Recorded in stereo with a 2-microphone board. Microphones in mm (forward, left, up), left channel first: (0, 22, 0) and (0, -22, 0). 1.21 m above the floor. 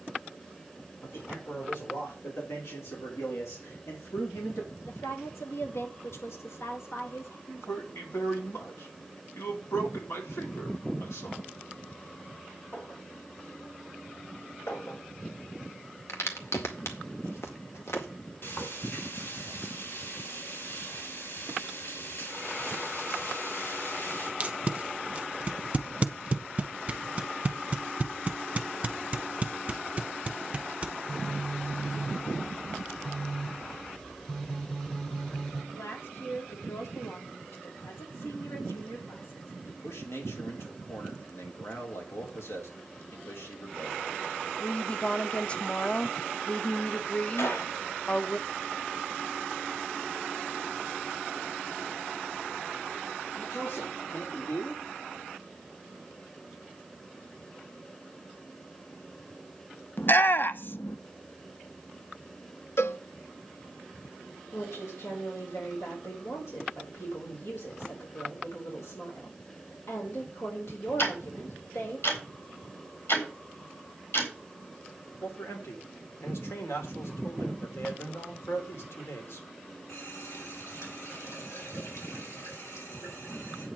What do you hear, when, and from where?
1.0 s a man speaking: 75° left (ahead or behind), 5.5 m; by 4.7 s 80° left, 3 m
4.8 s a woman speaking: 70° left (ahead or behind), 2.5 m
7.5 s a man speaking: 80° left, 3.5 m
12.7 s a clink: 75° left (ahead or behind), 4 m
16.1 s a crack: 70° left (ahead or behind), 2.0 m
18.4 s frying: 55° left (ahead or behind), 4 m
24.4 s tape being pulled: 30° right (ahead or behind), 1.2 m
31.1 s a phone buzzing: 15° left (ahead or behind), 2 m
35.7 s a woman speaking: 80° left, 3.5 m
39.6 s a man speaking: 70° left (ahead or behind), 3.5 m
44.6 s a woman speaking: 30° left (ahead or behind), 0.7 m
47.4 s a gunshot: 70° left (ahead or behind), 4.5 m
53.4 s a man speaking: 75° left (ahead or behind), 4 m
60.0 s a shout: 50° left (ahead or behind), 0.7 m
62.8 s a cowbell: 70° left (ahead or behind), 0.6 m
64.5 s a woman speaking: 85° left, 5 m
71.0 s ticking: 60° left (ahead or behind), 3.5 m
75.2 s a man speaking: 75° left (ahead or behind), 3 m
79.9 s a running tap: 80° left, 8 m